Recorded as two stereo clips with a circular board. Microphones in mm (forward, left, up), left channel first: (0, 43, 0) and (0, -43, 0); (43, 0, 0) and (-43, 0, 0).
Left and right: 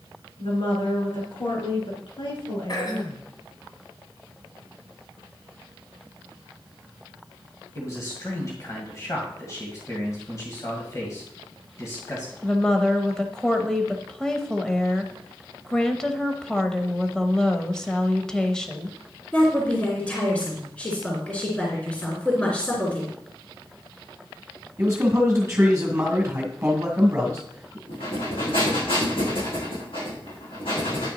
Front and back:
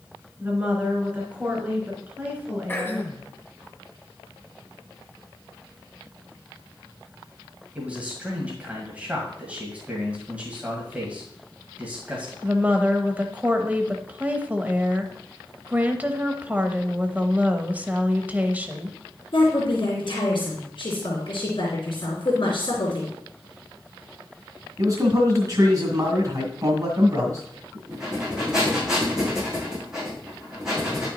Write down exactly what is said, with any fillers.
The mother, with a courtly but playful air. It was a strange kind of shock that she experienced when she saw the face. Disgusting. The mother, with a courtly but playful air, granted her pardon with a low salutation. That would be very tiresome, she spoke as she flattered herself with much subtlety. It was composed of trees of moderate height formed like umbrellas.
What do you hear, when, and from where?
0.4 s a woman speaking: 105° left, 3.5 m
2.7 s throat clearing: 60° left, 1.6 m
7.8 s a man speaking: 115° left, 1.9 m
12.4 s a woman speaking: 155° left, 0.9 m
19.3 s a woman speaking: 15° left, 3 m
24.8 s a man speaking: 155° right, 1.9 m
27.9 s breathing: 95° left, 5.5 m